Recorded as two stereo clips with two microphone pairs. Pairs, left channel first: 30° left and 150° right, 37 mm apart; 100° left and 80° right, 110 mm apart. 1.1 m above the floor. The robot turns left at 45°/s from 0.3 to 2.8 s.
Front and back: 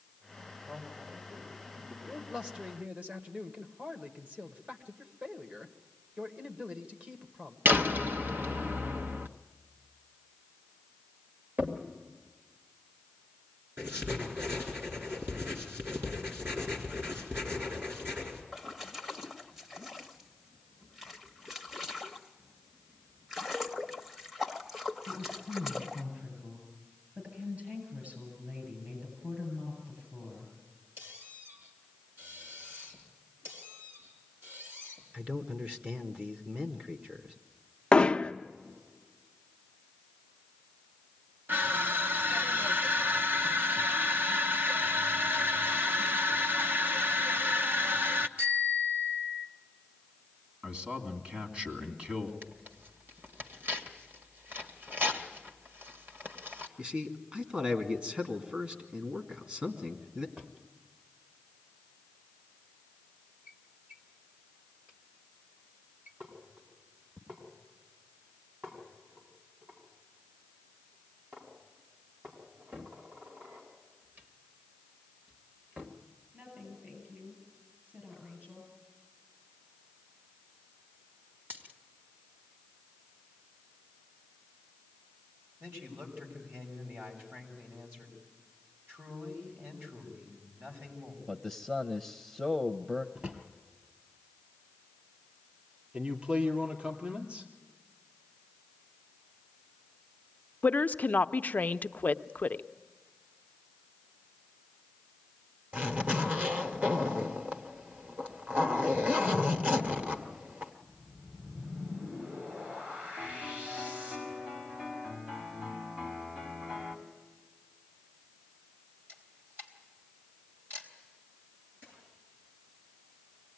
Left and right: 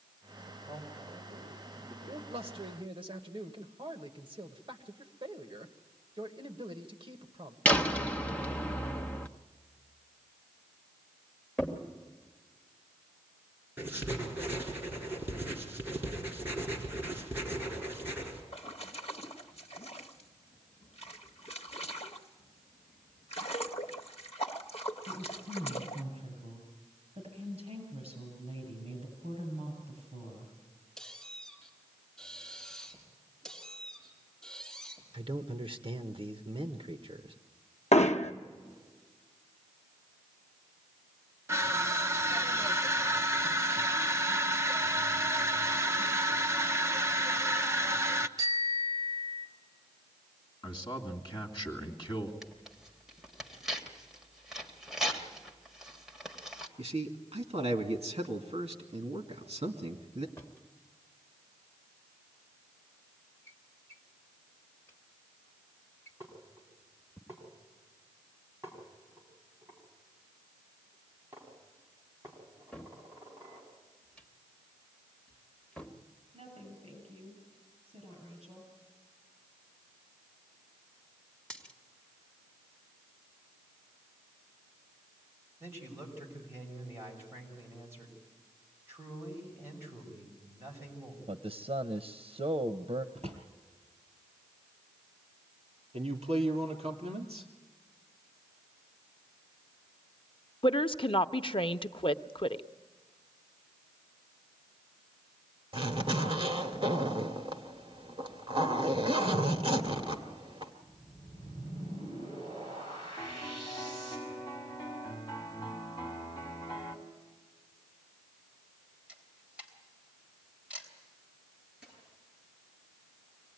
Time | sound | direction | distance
0.5 | a man speaking | 50° right | 4 m
2.0 | a man speaking | 75° right | 1.5 m
7.7 | a door slam | straight behind | 0.9 m
11.6 | a crack | 175° right | 2.5 m
13.8 | writing | 145° right | 4 m
18.5 | a splash | 130° left | 1.2 m
25.1 | a woman speaking | 110° right | 9 m
31.0 | a squeak | 170° right | 5 m
35.1 | a man speaking | 110° right | 1.0 m
37.9 | hammering | 90° left | 0.6 m
41.5 | crushing | 135° right | 0.7 m
48.4 | a bicycle bell | 130° right | 3.5 m
50.6 | a man speaking | 150° left | 2.5 m
52.4 | tearing paper | 160° right | 1.7 m
56.8 | a man speaking | 100° right | 2 m
60.4 | a drawer | 165° left | 1.7 m
66.2 | dishes clattering | 145° right | 5.5 m
72.7 | a cupboard door | 175° right | 1.5 m
76.3 | a woman speaking | 110° right | 10 m
81.5 | a dropped coin | 175° right | 1.7 m
85.6 | a man speaking | 145° right | 5.5 m
91.3 | a man speaking | 80° right | 0.8 m
93.2 | a drawer | 95° right | 3 m
95.9 | a man speaking | 95° right | 3 m
100.6 | a woman speaking | 60° left | 0.6 m
105.7 | a zipper | 115° right | 1.8 m
110.8 | a whoosh | 120° right | 8.5 m
113.2 | a piano | 155° left | 3 m
119.1 | a camera shutter | 155° right | 3.5 m
121.8 | a dropped coin | 160° right | 9.5 m